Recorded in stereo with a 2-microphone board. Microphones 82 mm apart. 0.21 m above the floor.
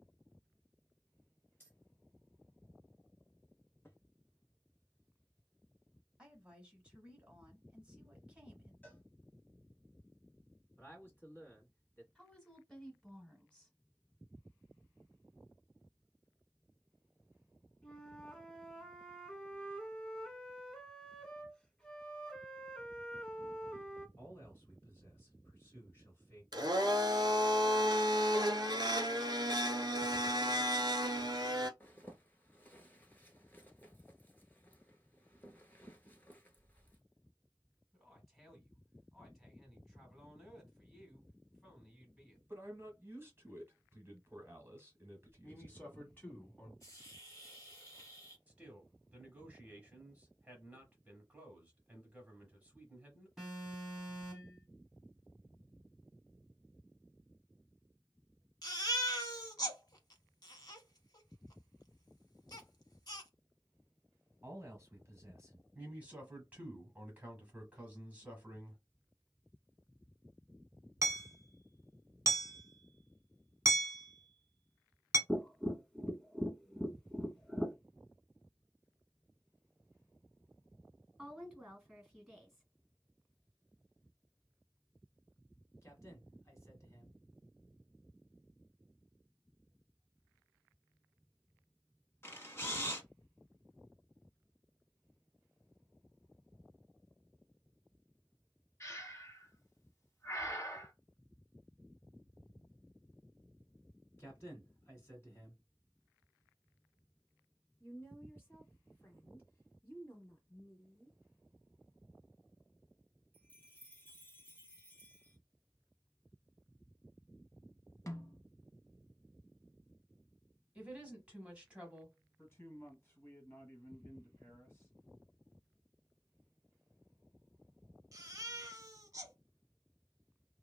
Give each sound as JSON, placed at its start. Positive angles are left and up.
{"t": 1.6, "sound": "keys jangling", "side_deg": 25, "distance_m": 1.2}
{"t": 3.9, "sound": "footsteps", "side_deg": 30, "distance_m": 0.7}
{"t": 6.2, "sound": "a woman speaking", "side_deg": -10, "distance_m": 1.0}
{"t": 8.8, "sound": "a cowbell", "side_deg": 20, "distance_m": 1.2}
{"t": 10.8, "sound": "a man speaking", "side_deg": 25, "distance_m": 1.2}
{"t": 12.2, "sound": "a woman speaking", "side_deg": 10, "distance_m": 1.0}
{"t": 17.8, "sound": "a flute", "side_deg": 10, "distance_m": 0.7}
{"t": 24.2, "sound": "a man speaking", "side_deg": 25, "distance_m": 1.8}
{"t": 26.5, "sound": "a blender", "side_deg": -60, "distance_m": 0.6}
{"t": 31.8, "sound": "a zipper", "side_deg": 25, "distance_m": 0.6}
{"t": 37.9, "sound": "a man speaking", "side_deg": 0, "distance_m": 1.9}
{"t": 42.5, "sound": "a man speaking", "side_deg": -30, "distance_m": 1.1}
{"t": 45.4, "sound": "a man speaking", "side_deg": 20, "distance_m": 1.7}
{"t": 46.8, "sound": "a hiss", "side_deg": 35, "distance_m": 1.9}
{"t": 48.5, "sound": "a man speaking", "side_deg": -15, "distance_m": 1.0}
{"t": 53.4, "sound": "an alarm", "side_deg": -5, "distance_m": 1.9}
{"t": 58.6, "sound": "a baby crying", "side_deg": 55, "distance_m": 0.7}
{"t": 64.4, "sound": "a man speaking", "side_deg": -30, "distance_m": 1.4}
{"t": 65.8, "sound": "a man speaking", "side_deg": -20, "distance_m": 1.2}
{"t": 71.0, "sound": "hammering", "side_deg": -40, "distance_m": 0.7}
{"t": 75.3, "sound": "tapping", "side_deg": 5, "distance_m": 0.7}
{"t": 81.2, "sound": "a woman speaking", "side_deg": 0, "distance_m": 2.0}
{"t": 85.8, "sound": "a man speaking", "side_deg": 35, "distance_m": 1.2}
{"t": 92.2, "sound": "a camera shutter", "side_deg": 30, "distance_m": 0.8}
{"t": 98.8, "sound": "breathing", "side_deg": 35, "distance_m": 0.9}
{"t": 104.2, "sound": "a man speaking", "side_deg": 25, "distance_m": 1.7}
{"t": 107.8, "sound": "a woman speaking", "side_deg": 30, "distance_m": 1.3}
{"t": 113.3, "sound": "a chime", "side_deg": 20, "distance_m": 1.1}
{"t": 118.1, "sound": "a snare drum", "side_deg": 40, "distance_m": 0.6}
{"t": 120.8, "sound": "a woman speaking", "side_deg": -15, "distance_m": 1.2}
{"t": 122.4, "sound": "a man speaking", "side_deg": 30, "distance_m": 1.6}
{"t": 128.1, "sound": "a baby crying", "side_deg": -40, "distance_m": 0.9}